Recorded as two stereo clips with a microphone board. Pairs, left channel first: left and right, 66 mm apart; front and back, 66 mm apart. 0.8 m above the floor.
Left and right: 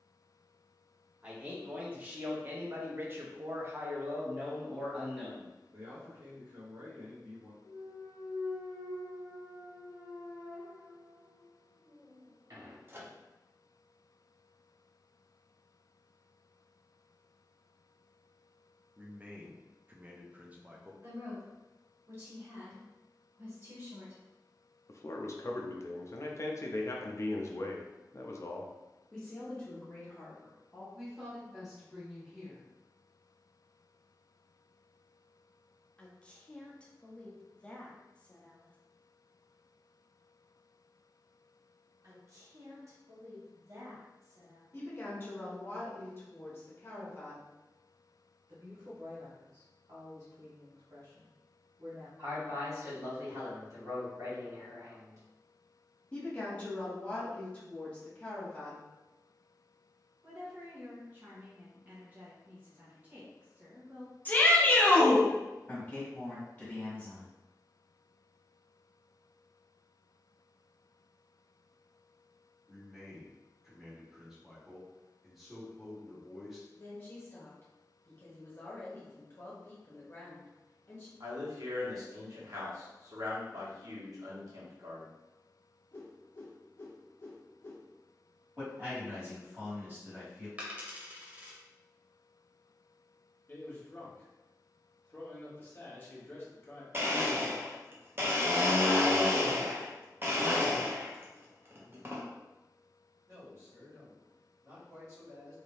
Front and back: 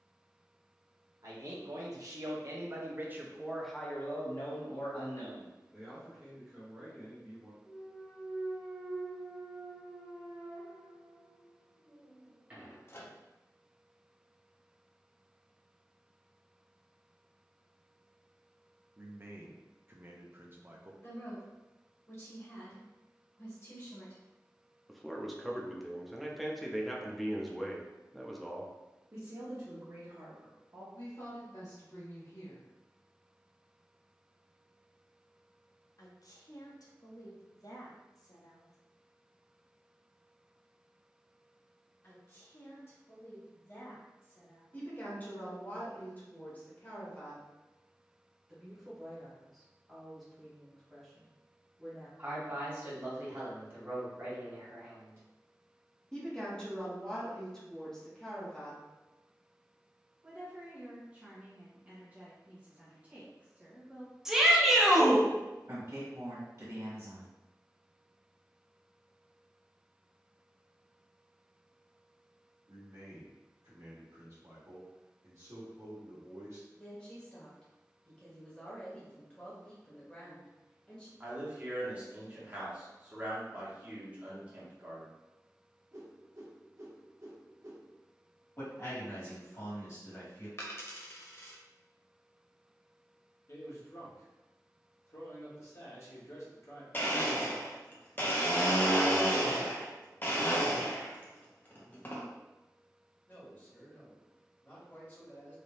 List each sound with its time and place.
1.2 s a man speaking: 155° right, 1.4 m; by 5.5 s 5° right, 1.0 m
5.7 s a man speaking: 90° right, 1.1 m
7.6 s a clunk: 110° right, 1.2 m
12.9 s a microwave: 40° right, 0.6 m
19.0 s a man speaking: 145° right, 0.6 m
21.0 s a woman speaking: 40° right, 1.9 m
24.9 s a man speaking: 90° left, 0.5 m
29.1 s a woman speaking: 150° left, 1.0 m
30.9 s a woman speaking: 5° right, 1.7 m
36.0 s a woman speaking: 20° left, 0.8 m
42.0 s a woman speaking: 50° right, 1.3 m
44.7 s a woman speaking: 50° left, 1.0 m
48.5 s a woman speaking: 90° right, 1.5 m
52.2 s a man speaking: 125° right, 1.8 m
56.1 s a woman speaking: 60° left, 0.8 m
60.2 s a woman speaking: 130° right, 1.1 m
64.2 s a shout: 105° left, 0.7 m
65.7 s a man speaking: 155° left, 1.7 m
72.7 s a man speaking: 175° right, 1.4 m
76.7 s a woman speaking: 65° left, 1.1 m
81.2 s a man speaking: 115° right, 1.3 m
85.9 s a whoosh: 145° left, 0.7 m
88.6 s a man speaking: 35° right, 1.9 m
90.6 s a dropped coin: 30° right, 0.7 m
93.5 s a man speaking: 35° left, 1.3 m
96.9 s a blender: 50° right, 0.7 m
103.3 s a man speaking: 60° right, 1.7 m